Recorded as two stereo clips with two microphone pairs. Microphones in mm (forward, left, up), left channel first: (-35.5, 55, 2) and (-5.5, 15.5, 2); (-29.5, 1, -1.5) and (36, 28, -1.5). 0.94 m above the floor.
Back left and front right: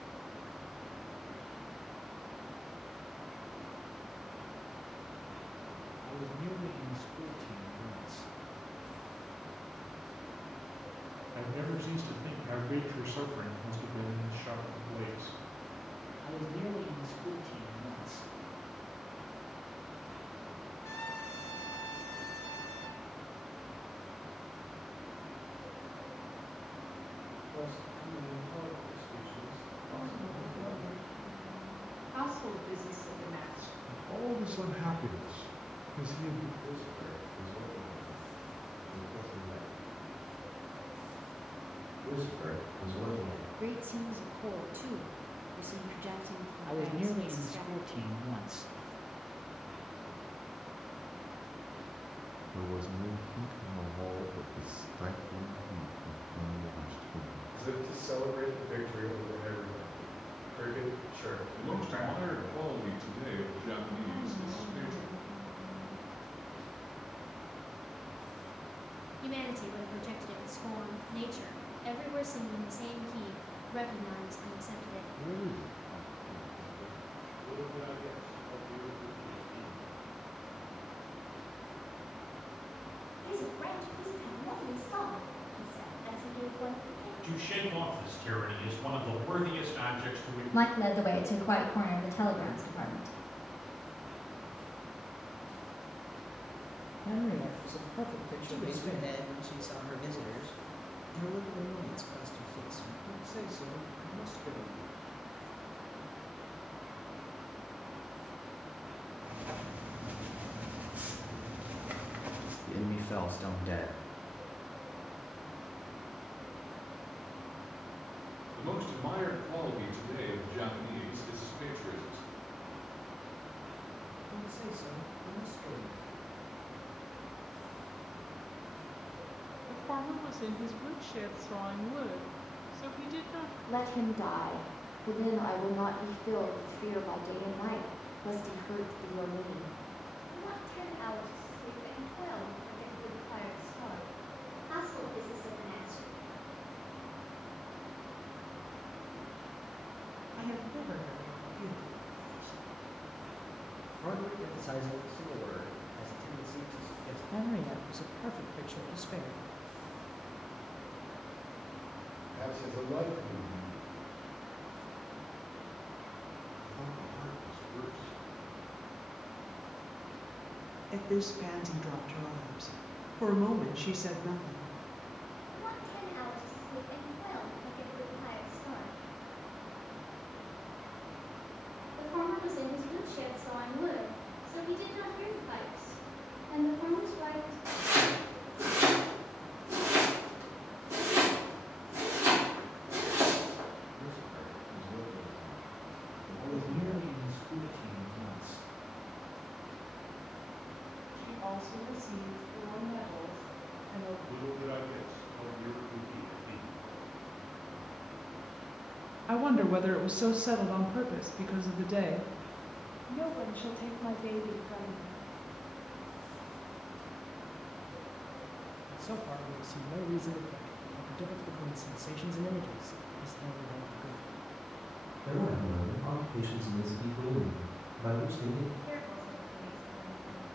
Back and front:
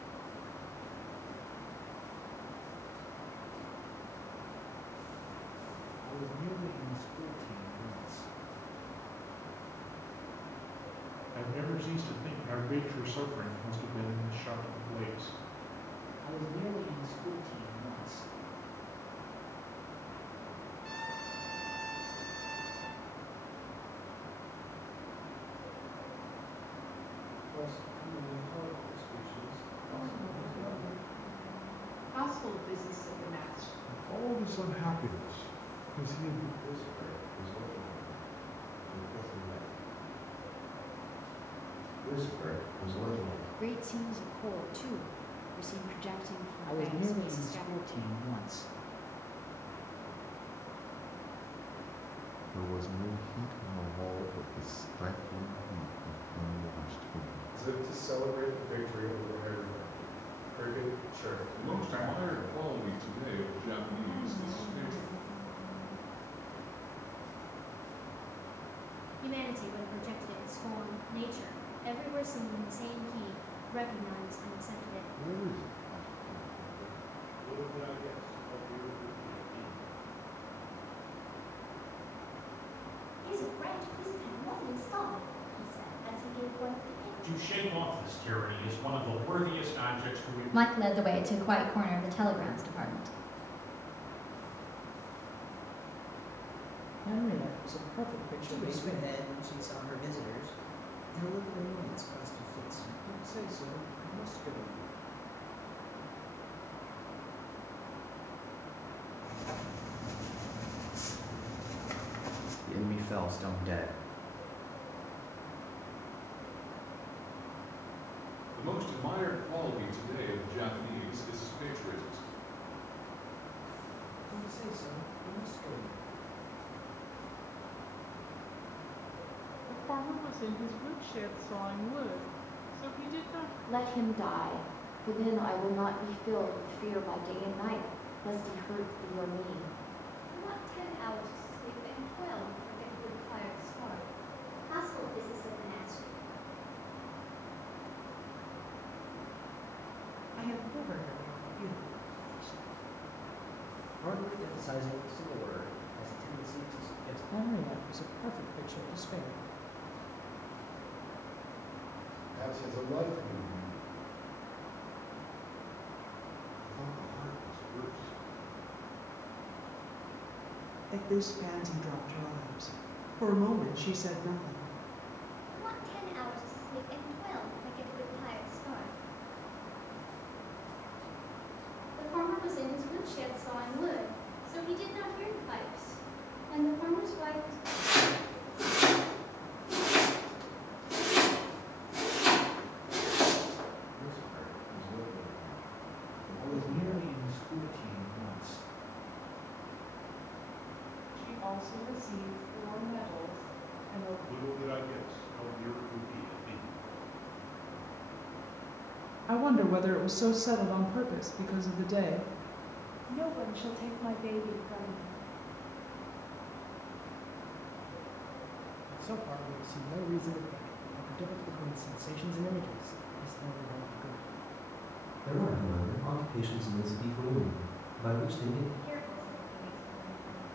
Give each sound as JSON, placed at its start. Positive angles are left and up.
{"t": 6.0, "sound": "a man speaking", "azimuth_deg": -155, "distance_m": 0.7}
{"t": 11.3, "sound": "a man speaking", "azimuth_deg": -30, "distance_m": 1.4}
{"t": 16.2, "sound": "a man speaking", "azimuth_deg": 35, "distance_m": 1.8}
{"t": 20.8, "sound": "a trumpet", "azimuth_deg": 125, "distance_m": 1.2}
{"t": 27.5, "sound": "a man speaking", "azimuth_deg": -10, "distance_m": 3.5}
{"t": 29.9, "sound": "a woman speaking", "azimuth_deg": -15, "distance_m": 1.7}
{"t": 32.1, "sound": "a woman speaking", "azimuth_deg": -100, "distance_m": 3.0}
{"t": 33.9, "sound": "a man speaking", "azimuth_deg": -115, "distance_m": 0.7}
{"t": 36.6, "sound": "a man speaking", "azimuth_deg": -85, "distance_m": 2.5}
{"t": 42.0, "sound": "a man speaking", "azimuth_deg": -85, "distance_m": 2.5}
{"t": 43.6, "sound": "a woman speaking", "azimuth_deg": -90, "distance_m": 0.7}
{"t": 46.6, "sound": "a man speaking", "azimuth_deg": -135, "distance_m": 0.6}
{"t": 52.5, "sound": "a man speaking", "azimuth_deg": -100, "distance_m": 0.5}
{"t": 57.5, "sound": "a man speaking", "azimuth_deg": 5, "distance_m": 3.0}
{"t": 61.6, "sound": "a man speaking", "azimuth_deg": 30, "distance_m": 1.0}
{"t": 64.0, "sound": "a woman speaking", "azimuth_deg": -130, "distance_m": 1.0}
{"t": 69.2, "sound": "a woman speaking", "azimuth_deg": 45, "distance_m": 0.7}
{"t": 75.2, "sound": "a man speaking", "azimuth_deg": 75, "distance_m": 0.6}
{"t": 77.4, "sound": "a man speaking", "azimuth_deg": -25, "distance_m": 2.0}
{"t": 83.2, "sound": "a woman speaking", "azimuth_deg": 160, "distance_m": 1.8}
{"t": 87.2, "sound": "a man speaking", "azimuth_deg": 15, "distance_m": 3.0}
{"t": 90.5, "sound": "a woman speaking", "azimuth_deg": 110, "distance_m": 1.2}
{"t": 97.0, "sound": "a woman speaking", "azimuth_deg": 170, "distance_m": 0.9}
{"t": 98.5, "sound": "a man speaking", "azimuth_deg": -175, "distance_m": 0.8}
{"t": 103.0, "sound": "a man speaking", "azimuth_deg": 30, "distance_m": 1.2}
{"t": 109.2, "sound": "writing", "azimuth_deg": -115, "distance_m": 0.6}
{"t": 112.7, "sound": "a man speaking", "azimuth_deg": 80, "distance_m": 0.9}
{"t": 118.6, "sound": "a man speaking", "azimuth_deg": -5, "distance_m": 2.0}
{"t": 124.3, "sound": "a man speaking", "azimuth_deg": -90, "distance_m": 1.9}
{"t": 129.7, "sound": "a woman speaking", "azimuth_deg": -145, "distance_m": 0.5}
{"t": 133.7, "sound": "a woman speaking", "azimuth_deg": 135, "distance_m": 1.1}
{"t": 140.3, "sound": "a woman speaking", "azimuth_deg": 165, "distance_m": 1.6}
{"t": 144.7, "sound": "a woman speaking", "azimuth_deg": 0, "distance_m": 3.0}
{"t": 150.4, "sound": "a woman speaking", "azimuth_deg": -35, "distance_m": 0.9}
{"t": 154.0, "sound": "a man speaking", "azimuth_deg": -170, "distance_m": 1.0}
{"t": 157.3, "sound": "a woman speaking", "azimuth_deg": -160, "distance_m": 0.6}
{"t": 162.3, "sound": "a man speaking", "azimuth_deg": 10, "distance_m": 3.0}
{"t": 166.6, "sound": "a man speaking", "azimuth_deg": 40, "distance_m": 1.8}
{"t": 170.9, "sound": "a woman speaking", "azimuth_deg": 30, "distance_m": 1.0}
{"t": 175.5, "sound": "a woman speaking", "azimuth_deg": 115, "distance_m": 1.3}
{"t": 182.0, "sound": "a woman speaking", "azimuth_deg": -70, "distance_m": 3.0}
{"t": 187.7, "sound": "chopping", "azimuth_deg": -65, "distance_m": 2.5}
{"t": 193.9, "sound": "a man speaking", "azimuth_deg": -25, "distance_m": 3.5}
{"t": 196.4, "sound": "a man speaking", "azimuth_deg": -100, "distance_m": 2.0}
{"t": 201.2, "sound": "a woman speaking", "azimuth_deg": -45, "distance_m": 1.7}
{"t": 204.3, "sound": "a man speaking", "azimuth_deg": -45, "distance_m": 1.4}
{"t": 209.3, "sound": "a woman speaking", "azimuth_deg": 15, "distance_m": 0.7}
{"t": 213.1, "sound": "a woman speaking", "azimuth_deg": 85, "distance_m": 1.0}
{"t": 218.9, "sound": "a man speaking", "azimuth_deg": 50, "distance_m": 0.6}
{"t": 225.2, "sound": "a man speaking", "azimuth_deg": -55, "distance_m": 2.5}
{"t": 228.7, "sound": "a woman speaking", "azimuth_deg": -35, "distance_m": 2.5}